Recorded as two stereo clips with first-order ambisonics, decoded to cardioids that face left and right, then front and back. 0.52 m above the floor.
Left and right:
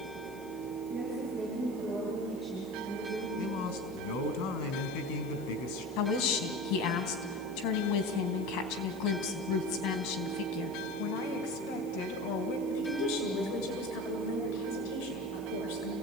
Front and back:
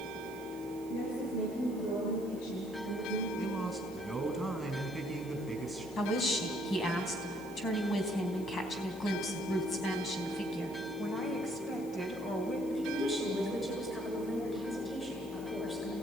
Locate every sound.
0.9 s a woman speaking: 10° right, 9.5 m
3.4 s a man speaking: 95° left, 4.5 m
6.0 s a woman speaking: 70° left, 3.5 m
11.0 s a woman speaking: 70° left, 3 m
12.7 s a woman speaking: 80° left, 7 m